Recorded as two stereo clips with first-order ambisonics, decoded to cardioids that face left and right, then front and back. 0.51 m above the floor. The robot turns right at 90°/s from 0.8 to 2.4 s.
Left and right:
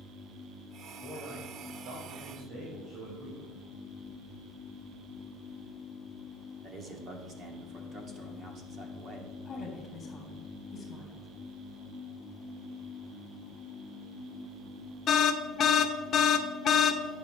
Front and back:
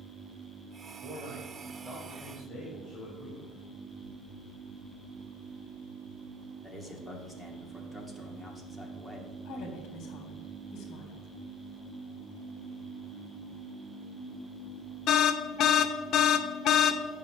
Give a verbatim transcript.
That is his buggy standing before the drugstore on the opposite side of the way. Pardon it, Miss Holland. He smiled.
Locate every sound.
1.0 s a man speaking: straight behind, 3 m; by 3.6 s 55° right, 3 m
4.0 s an explosion: 125° right, 1.4 m
6.6 s a man speaking: 100° right, 1.2 m
9.4 s a woman speaking: 20° left, 1.3 m
15.1 s an alarm: 35° left, 0.5 m